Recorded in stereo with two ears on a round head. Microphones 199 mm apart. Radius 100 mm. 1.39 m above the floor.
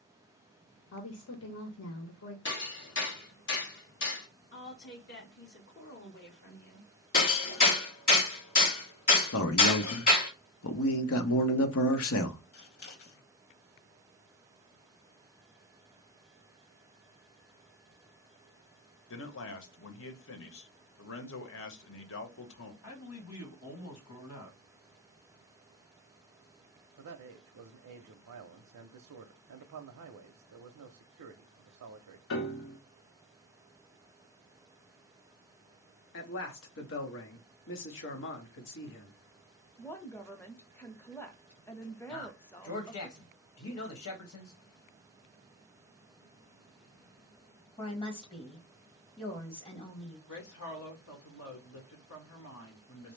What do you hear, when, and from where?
0.9 s a woman speaking: 70° left (ahead or behind), 0.9 m
2.5 s hammering: 55° left (ahead or behind), 1.2 m
4.5 s a woman speaking: 50° left (ahead or behind), 1.4 m
7.1 s hammering: 40° left (ahead or behind), 3 m
9.3 s a man speaking: 65° left (ahead or behind), 0.7 m
12.5 s scissors: 65° left (ahead or behind), 1.0 m
19.1 s a man speaking: 60° left (ahead or behind), 0.9 m
22.8 s a man speaking: 80° left, 1.7 m
27.0 s a man speaking: 85° right, 0.5 m
32.3 s a piano: 60° left (ahead or behind), 0.8 m
36.1 s a man speaking: 60° left (ahead or behind), 1.0 m
39.8 s a woman speaking: 10° left (ahead or behind), 0.6 m
42.1 s a man speaking: 75° left (ahead or behind), 1.1 m
47.8 s a woman speaking: 25° left (ahead or behind), 1.3 m
50.3 s a woman speaking: 70° left (ahead or behind), 1.2 m